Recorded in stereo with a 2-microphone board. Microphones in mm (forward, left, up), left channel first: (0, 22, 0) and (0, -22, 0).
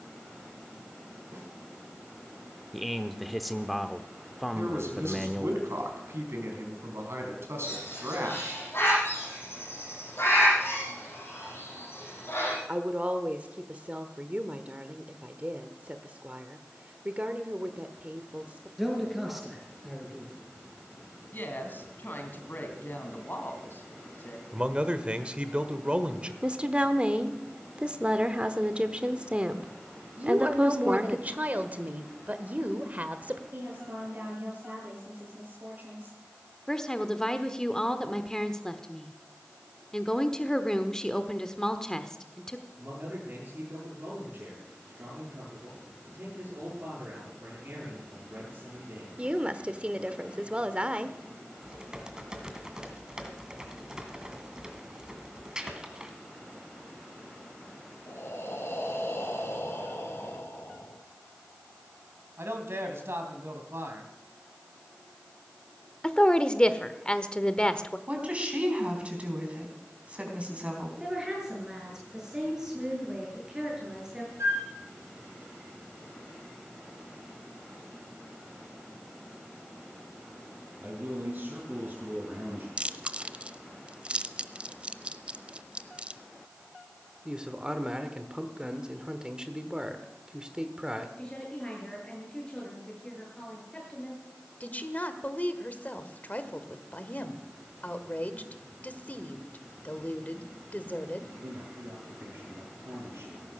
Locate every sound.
1.3 s a snare drum: 65° right (ahead or behind), 7 m
2.7 s a man speaking: centre (ahead or behind), 0.7 m
4.5 s a man speaking: 75° right (ahead or behind), 4.5 m
7.6 s a bird: 55° left (ahead or behind), 8 m
12.7 s a woman speaking: 35° right (ahead or behind), 1.2 m
18.8 s a man speaking: 5° right (ahead or behind), 6 m
21.3 s a woman speaking: 45° left (ahead or behind), 3 m
24.5 s a man speaking: 25° right (ahead or behind), 1.3 m
26.4 s a woman speaking: 25° right (ahead or behind), 1.0 m
30.2 s a woman speaking: 35° right (ahead or behind), 1.3 m
33.5 s a woman speaking: 45° right (ahead or behind), 8 m
36.7 s a woman speaking: 15° left (ahead or behind), 1.1 m
42.8 s a man speaking: 45° right (ahead or behind), 9 m
49.2 s a woman speaking: 25° right (ahead or behind), 0.9 m
51.6 s typing on a keyboard: 15° right (ahead or behind), 2.0 m
58.1 s breathing: 60° left (ahead or behind), 3 m
62.4 s a man speaking: 65° right (ahead or behind), 3 m
66.0 s a woman speaking: 20° left (ahead or behind), 1.0 m
68.1 s a woman speaking: 30° right (ahead or behind), 3.5 m
71.0 s a woman speaking: 15° right (ahead or behind), 8 m
74.4 s a flute: 85° right, 6.5 m
80.8 s a man speaking: 45° right (ahead or behind), 4.5 m
82.8 s chewing: 25° right (ahead or behind), 0.6 m
87.2 s a man speaking: 20° right (ahead or behind), 1.4 m
91.2 s a woman speaking: 20° left (ahead or behind), 7.5 m
94.6 s a woman speaking: 35° left (ahead or behind), 1.5 m
101.3 s a man speaking: 75° right (ahead or behind), 8.5 m